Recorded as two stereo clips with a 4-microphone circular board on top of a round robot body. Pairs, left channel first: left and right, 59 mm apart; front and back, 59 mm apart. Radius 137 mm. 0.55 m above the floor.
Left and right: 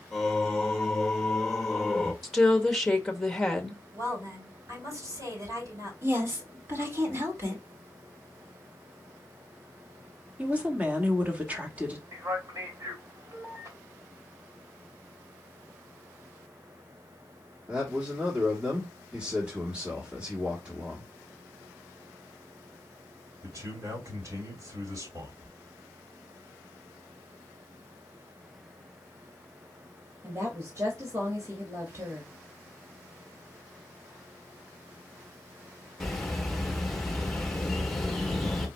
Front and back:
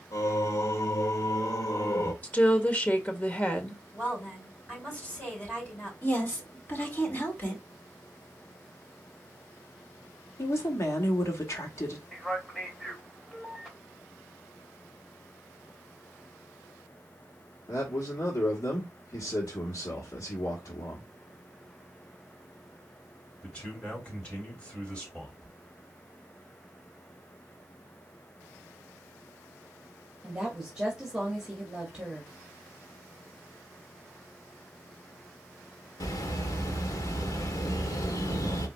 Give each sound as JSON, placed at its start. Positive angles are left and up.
{"t": 0.1, "sound": "singing", "azimuth_deg": 5, "distance_m": 1.3}
{"t": 2.2, "sound": "a woman speaking", "azimuth_deg": 10, "distance_m": 1.3}
{"t": 3.9, "sound": "a woman speaking", "azimuth_deg": -65, "distance_m": 3.5}
{"t": 6.0, "sound": "a woman speaking", "azimuth_deg": -55, "distance_m": 2.5}
{"t": 10.4, "sound": "a woman speaking", "azimuth_deg": -25, "distance_m": 1.6}
{"t": 12.1, "sound": "a man speaking", "azimuth_deg": -85, "distance_m": 3.0}
{"t": 17.7, "sound": "a man speaking", "azimuth_deg": -25, "distance_m": 1.6}
{"t": 23.4, "sound": "a man speaking", "azimuth_deg": -70, "distance_m": 3.5}
{"t": 30.2, "sound": "a woman speaking", "azimuth_deg": -100, "distance_m": 1.6}
{"t": 36.0, "sound": "a bird", "azimuth_deg": 5, "distance_m": 1.1}